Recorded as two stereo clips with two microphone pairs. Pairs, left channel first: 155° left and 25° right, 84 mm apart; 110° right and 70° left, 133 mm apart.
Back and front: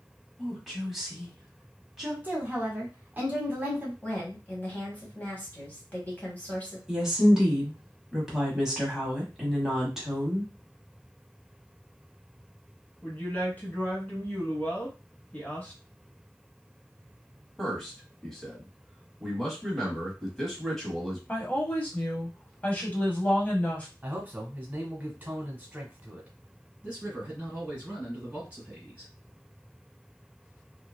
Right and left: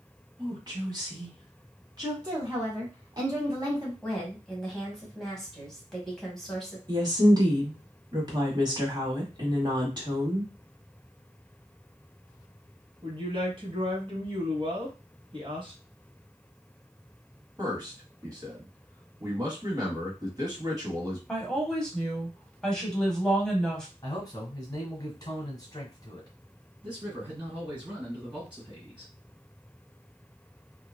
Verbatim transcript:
Oh, Josie. Jo- Still, however, entering the length of... When, in the hands of masters, they become source of... Yes, indeed, replied Mister Howitt in an odd tone. Would you like to drive the mule well? He asked. First, he said, we must remember that this ritual is... I always knew I should live long enough. I hope so. His name will give tone and strength to it. This river had not always run under the vaults of Hades.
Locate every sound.
0.4 s a woman speaking: 60° left, 1.4 m
2.2 s a woman speaking: 30° left, 1.2 m
4.0 s a woman speaking: 175° left, 1.4 m
6.9 s a woman speaking: 55° left, 1.2 m
13.0 s a woman speaking: 95° left, 1.3 m
17.6 s a man speaking: 75° left, 1.1 m
21.3 s a woman speaking: straight behind, 1.0 m
24.0 s a man speaking: 80° right, 1.3 m
26.8 s a man speaking: 35° left, 1.9 m